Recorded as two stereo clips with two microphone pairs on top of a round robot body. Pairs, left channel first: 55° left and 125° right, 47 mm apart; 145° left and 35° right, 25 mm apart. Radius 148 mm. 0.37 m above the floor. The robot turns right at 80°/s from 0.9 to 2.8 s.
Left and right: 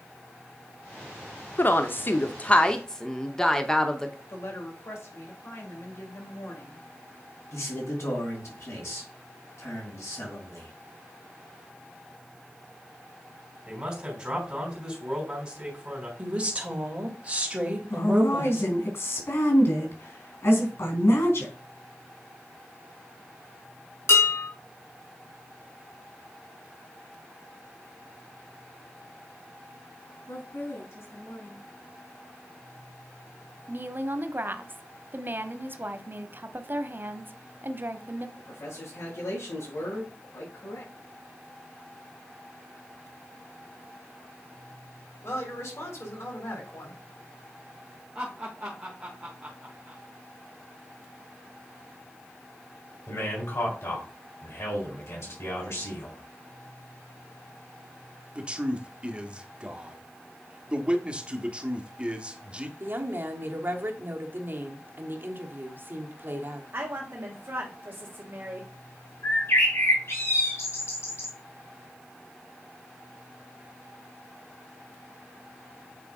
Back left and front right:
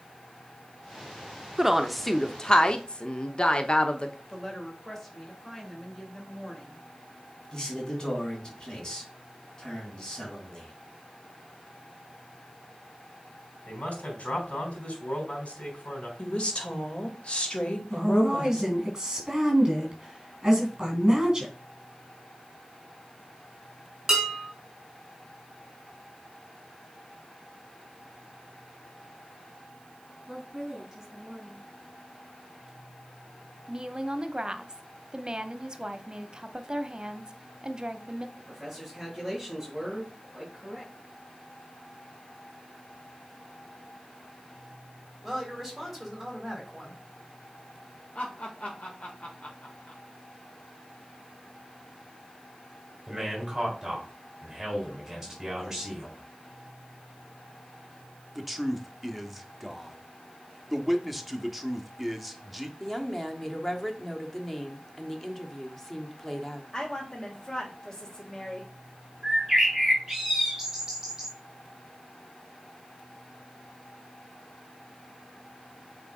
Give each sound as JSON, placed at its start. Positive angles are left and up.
{"t": 1.6, "sound": "a woman speaking", "azimuth_deg": 30, "distance_m": 1.0}
{"t": 4.3, "sound": "a woman speaking", "azimuth_deg": 70, "distance_m": 2.5}
{"t": 7.5, "sound": "a man speaking", "azimuth_deg": 80, "distance_m": 3.5}
{"t": 13.7, "sound": "a man speaking", "azimuth_deg": 165, "distance_m": 3.5}
{"t": 16.2, "sound": "a woman speaking", "azimuth_deg": 175, "distance_m": 2.5}
{"t": 17.9, "sound": "a woman speaking", "azimuth_deg": 35, "distance_m": 4.0}
{"t": 24.1, "sound": "dishes clattering", "azimuth_deg": 35, "distance_m": 4.0}
{"t": 30.3, "sound": "a woman speaking", "azimuth_deg": 35, "distance_m": 5.5}
{"t": 33.7, "sound": "a woman speaking", "azimuth_deg": -90, "distance_m": 1.1}
{"t": 38.4, "sound": "a man speaking", "azimuth_deg": 50, "distance_m": 5.5}
{"t": 45.2, "sound": "a woman speaking", "azimuth_deg": 50, "distance_m": 3.5}
{"t": 48.1, "sound": "laughter", "azimuth_deg": 160, "distance_m": 1.9}
{"t": 53.1, "sound": "a man speaking", "azimuth_deg": 50, "distance_m": 5.0}
{"t": 58.4, "sound": "a man speaking", "azimuth_deg": -140, "distance_m": 1.4}
{"t": 62.8, "sound": "a woman speaking", "azimuth_deg": -150, "distance_m": 1.8}
{"t": 66.7, "sound": "a woman speaking", "azimuth_deg": -160, "distance_m": 1.8}
{"t": 69.2, "sound": "a bird", "azimuth_deg": 35, "distance_m": 4.0}